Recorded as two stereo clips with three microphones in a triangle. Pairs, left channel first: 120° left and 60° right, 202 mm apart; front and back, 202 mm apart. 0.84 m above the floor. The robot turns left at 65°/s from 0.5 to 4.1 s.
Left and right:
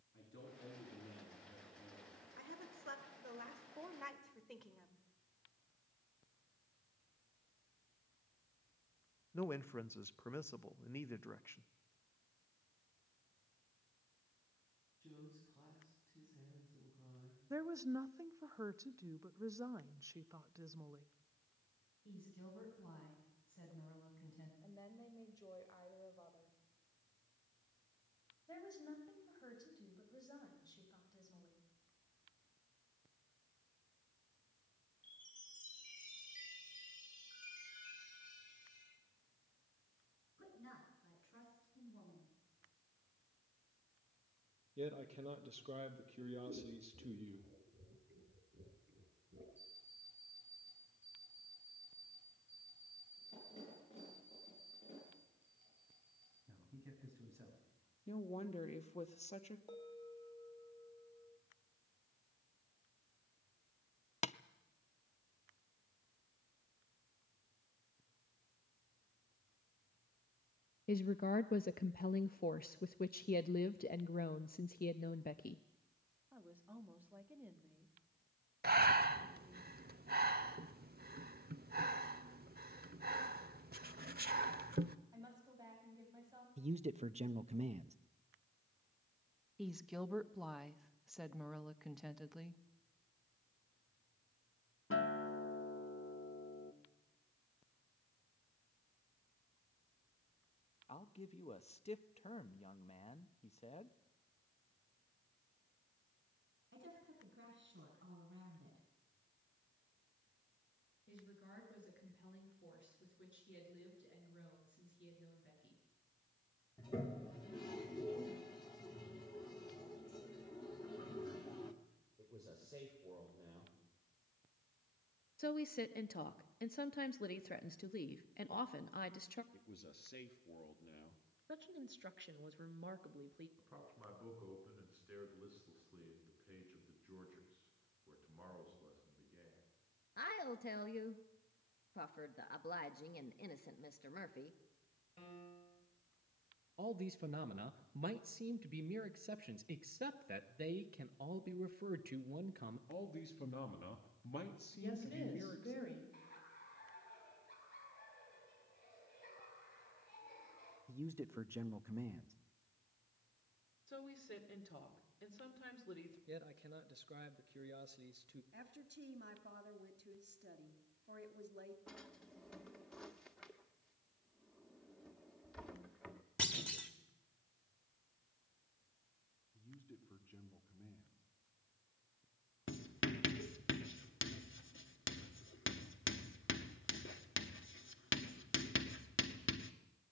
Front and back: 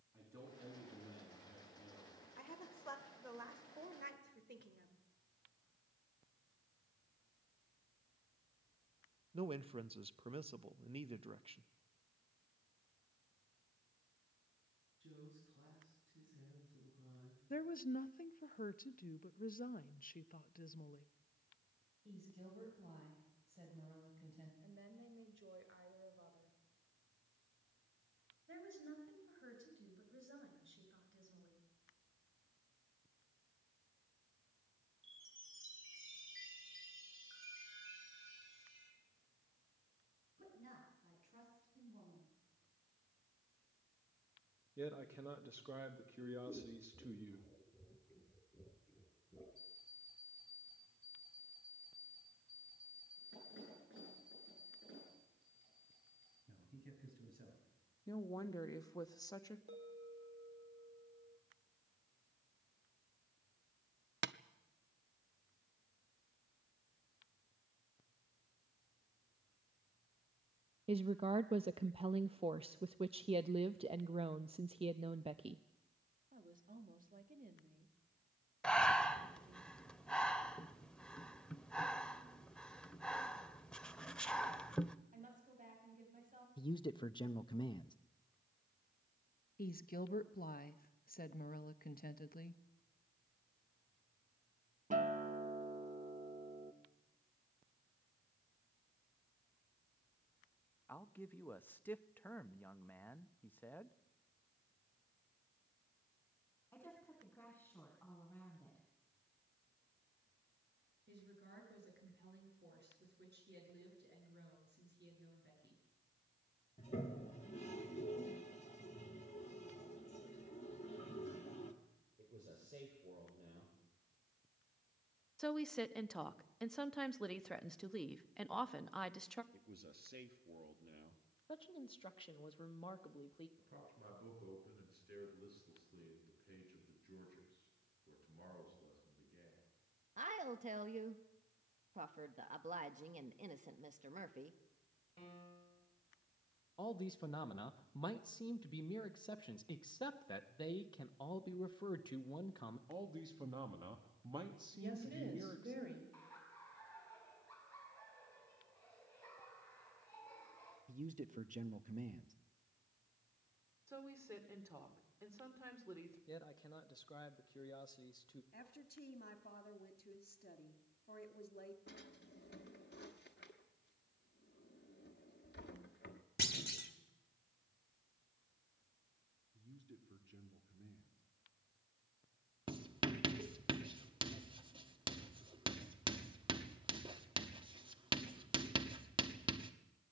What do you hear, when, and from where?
0.1 s a man speaking: 100° left, 10 m; by 2.3 s 15° right, 10 m
2.4 s a woman speaking: 35° right, 2.5 m; by 4.9 s 150° right, 2.5 m
9.3 s a man speaking: 175° right, 0.6 m
15.0 s a woman speaking: 160° right, 5.5 m
17.5 s a woman speaking: 5° left, 0.5 m
22.1 s a woman speaking: 120° left, 6 m
24.6 s a woman speaking: 170° right, 3.5 m
28.5 s a woman speaking: 170° right, 6 m
35.0 s a chime: 170° left, 5.5 m
40.4 s a woman speaking: 125° left, 9.5 m
44.8 s a man speaking: 105° right, 1.4 m
46.5 s scissors: 80° right, 6 m
49.5 s an alarm clock: straight behind, 8.5 m
56.5 s a man speaking: 135° right, 6.5 m
58.1 s a woman speaking: 70° left, 1.1 m
59.7 s a bell: 170° right, 1.5 m
64.2 s tapping: 175° left, 0.5 m
70.9 s a woman speaking: 125° left, 0.5 m
76.3 s a woman speaking: 140° right, 1.9 m
78.6 s breathing: 85° right, 0.8 m
85.1 s a woman speaking: 130° right, 6 m
86.6 s a man speaking: 45° right, 0.6 m
89.6 s a woman speaking: 30° left, 0.9 m
94.9 s a guitar: 125° left, 1.2 m
100.9 s a man speaking: 80° left, 0.8 m
106.7 s a woman speaking: 80° right, 7 m
111.1 s a woman speaking: 145° left, 9 m
116.8 s a toilet flushing: 55° left, 1.7 m
122.2 s a man speaking: 135° right, 4 m
125.4 s a woman speaking: 85° left, 0.9 m
129.5 s a man speaking: 150° left, 1.5 m
131.5 s a woman speaking: 60° right, 1.2 m
133.6 s a man speaking: 140° right, 8 m
140.2 s a woman speaking: 140° left, 1.1 m
145.2 s a piano: 65° left, 2.5 m
146.8 s a man speaking: 60° right, 0.9 m
152.9 s a man speaking: 115° left, 1.6 m
154.7 s a woman speaking: 145° left, 4.5 m
156.1 s laughter: 80° left, 6 m
160.9 s a man speaking: 135° right, 0.8 m
163.9 s a woman speaking: 105° left, 3 m
166.3 s a man speaking: 65° right, 0.9 m
168.5 s a woman speaking: 35° right, 1.7 m
171.9 s a drawer: 35° left, 1.2 m
176.4 s a clunk: 35° left, 1.6 m
179.5 s a man speaking: 160° right, 2 m
182.7 s writing: 115° left, 0.9 m